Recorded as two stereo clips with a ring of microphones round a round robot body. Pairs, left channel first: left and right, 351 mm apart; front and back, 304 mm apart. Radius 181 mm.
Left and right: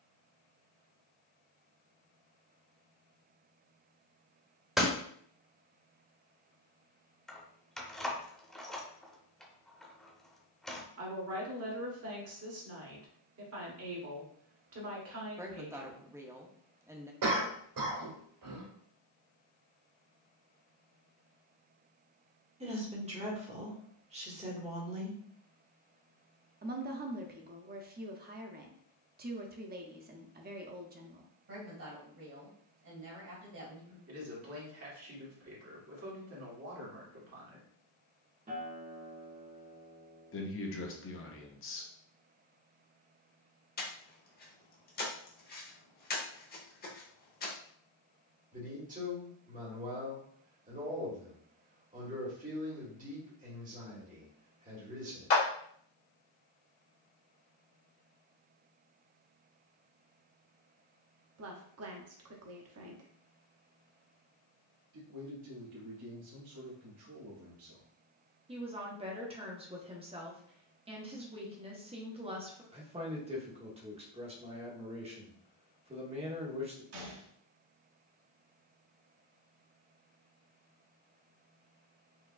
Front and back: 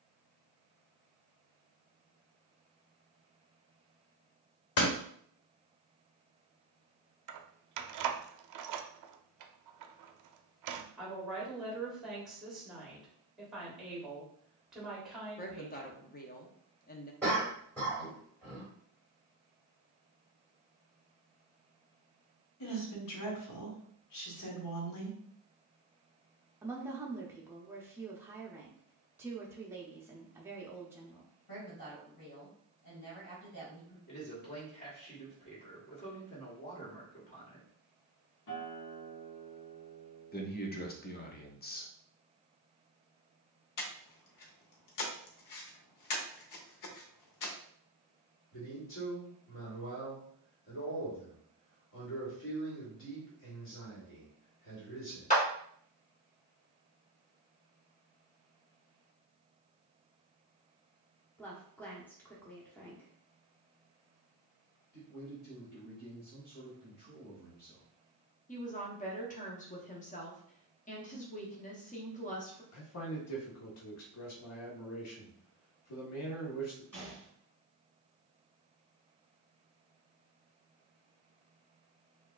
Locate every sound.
4.8 s a door slam: straight ahead, 1.3 m
7.3 s keys jangling: straight behind, 0.5 m
11.0 s a woman speaking: 90° right, 1.3 m
15.4 s a woman speaking: 15° right, 0.7 m
17.2 s a cough: 85° right, 2 m
22.6 s a woman speaking: 20° right, 1.4 m
26.6 s a woman speaking: 105° right, 0.7 m
31.5 s a woman speaking: 45° right, 2.0 m
34.1 s a man speaking: 55° right, 1.8 m
38.5 s a guitar: 20° right, 1.1 m
40.3 s a man speaking: 50° left, 0.9 m
43.8 s breathing: 25° left, 0.9 m
48.5 s a man speaking: 30° right, 1.7 m
55.3 s a clap: 65° left, 1.7 m
61.4 s a woman speaking: 80° right, 0.8 m
64.9 s a man speaking: 60° right, 1.5 m
68.5 s a woman speaking: 35° right, 0.9 m
72.7 s a man speaking: 20° right, 1.0 m
76.9 s a gunshot: 85° right, 1.5 m